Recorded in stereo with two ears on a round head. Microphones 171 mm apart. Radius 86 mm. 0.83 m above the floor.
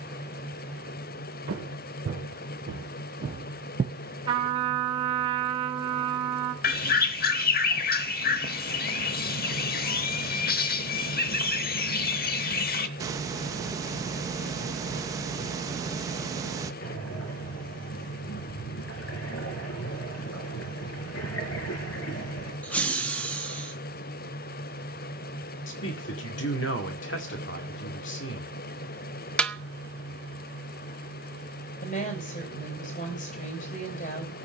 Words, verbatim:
Speak that you do know and testify that you have seen. The man certainly was one strangely endowed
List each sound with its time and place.
1.5 s footsteps: 70° right (ahead or behind), 3.5 m; by 3.9 s 35° right (ahead or behind), 2 m
4.3 s a trumpet: 30° right (ahead or behind), 2.5 m
6.6 s a bird: 50° left (ahead or behind), 0.8 m
13.0 s a hiss: 15° right (ahead or behind), 0.6 m
16.8 s breathing: 80° left, 5 m
22.6 s laughter: 5° left (ahead or behind), 1.3 m
25.7 s a man speaking: 65° left (ahead or behind), 2 m
29.4 s a snare drum: 5° left (ahead or behind), 0.8 m
31.8 s a woman speaking: 40° left (ahead or behind), 3 m